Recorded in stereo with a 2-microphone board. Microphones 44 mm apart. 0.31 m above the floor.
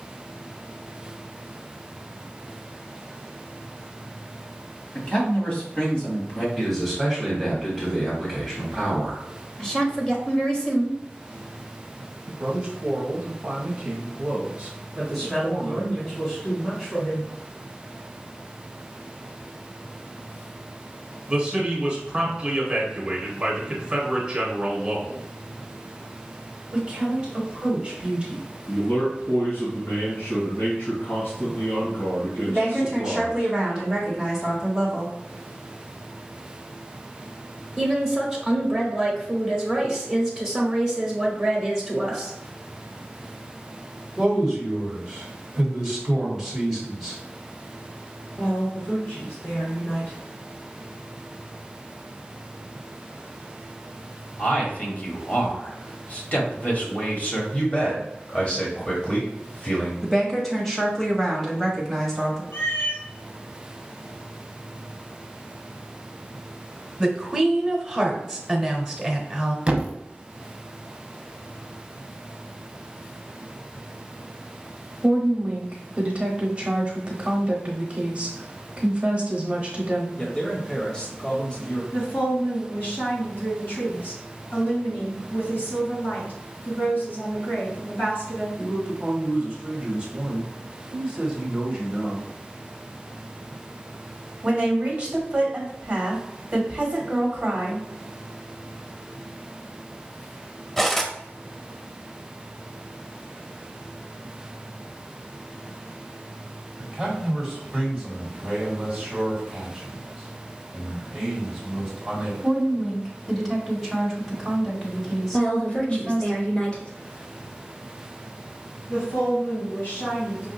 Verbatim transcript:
The cat never springs on a prey. It is especially adapted to the application of power. I shan't forget them very soon. The brothers quarreled and finally came to blows. But the smell of the onions was too much for him. The city was promptly evacuated by the Confederate General Lovell. We cannot approach beauty. The alert poise of the man showed a nature constantly on guard against the banker turned sharply around and recognized Arthur Lovell. Even such unbread-like food as rice is to some races what bread is to us. Close yours in the storm seasons. All the virtues there unite. I think you are. Step this way, sir. You bet, I said quickly, feeling... The banker turned sharply around and recognized Arthur. The Queen of Hearts, announced Aunt Al. Warden Link, the detective charged with the conduct of the case, confessed as much to them. Yet there in Paris, the goblins of Europe... The full moon was shining through the trees, illumining with a silver light the roses on the grave in the basket of... He looked upon you as a stranger this morning. Who says he knows you now? When they reached the foot of the path, the peasant girl cried, "The cat never springs on a prey unless sure of catching it, and her aim is most unable." Warden Link, the detective charged with the conduct of the case. By all the virtues they are united. The full moon was shining.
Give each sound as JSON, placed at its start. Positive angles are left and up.
{"t": 4.9, "sound": "a man speaking", "side_deg": 25, "distance_m": 2.0}
{"t": 6.6, "sound": "a man speaking", "side_deg": 0, "distance_m": 1.6}
{"t": 9.6, "sound": "a woman speaking", "side_deg": 20, "distance_m": 1.0}
{"t": 12.3, "sound": "a man speaking", "side_deg": -35, "distance_m": 1.2}
{"t": 14.9, "sound": "a woman speaking", "side_deg": 10, "distance_m": 1.9}
{"t": 21.3, "sound": "a man speaking", "side_deg": -15, "distance_m": 1.5}
{"t": 26.7, "sound": "a woman speaking", "side_deg": -25, "distance_m": 1.7}
{"t": 28.7, "sound": "a man speaking", "side_deg": 60, "distance_m": 2.5}
{"t": 32.5, "sound": "a woman speaking", "side_deg": 5, "distance_m": 1.7}
{"t": 37.8, "sound": "a woman speaking", "side_deg": -5, "distance_m": 0.9}
{"t": 44.2, "sound": "a man speaking", "side_deg": -5, "distance_m": 1.7}
{"t": 48.4, "sound": "a woman speaking", "side_deg": 40, "distance_m": 2.0}
{"t": 54.4, "sound": "a man speaking", "side_deg": 40, "distance_m": 1.3}
{"t": 57.5, "sound": "a man speaking", "side_deg": 35, "distance_m": 1.3}
{"t": 60.0, "sound": "a woman speaking", "side_deg": 5, "distance_m": 1.4}
{"t": 62.5, "sound": "a cat meowing", "side_deg": 65, "distance_m": 0.8}
{"t": 67.0, "sound": "a woman speaking", "side_deg": -5, "distance_m": 1.0}
{"t": 69.7, "sound": "a thud", "side_deg": -25, "distance_m": 0.5}
{"t": 75.0, "sound": "a woman speaking", "side_deg": -20, "distance_m": 1.0}
{"t": 80.2, "sound": "a man speaking", "side_deg": 20, "distance_m": 1.1}
{"t": 81.9, "sound": "a woman speaking", "side_deg": 50, "distance_m": 2.5}
{"t": 88.6, "sound": "a man speaking", "side_deg": -25, "distance_m": 1.7}
{"t": 94.4, "sound": "a woman speaking", "side_deg": -30, "distance_m": 1.6}
{"t": 100.8, "sound": "cutlery clinking", "side_deg": 10, "distance_m": 0.6}
{"t": 106.8, "sound": "a man speaking", "side_deg": -5, "distance_m": 2.0}
{"t": 112.4, "sound": "a woman speaking", "side_deg": -5, "distance_m": 2.0}
{"t": 115.3, "sound": "a woman speaking", "side_deg": 30, "distance_m": 1.1}
{"t": 118.9, "sound": "a woman speaking", "side_deg": 55, "distance_m": 1.8}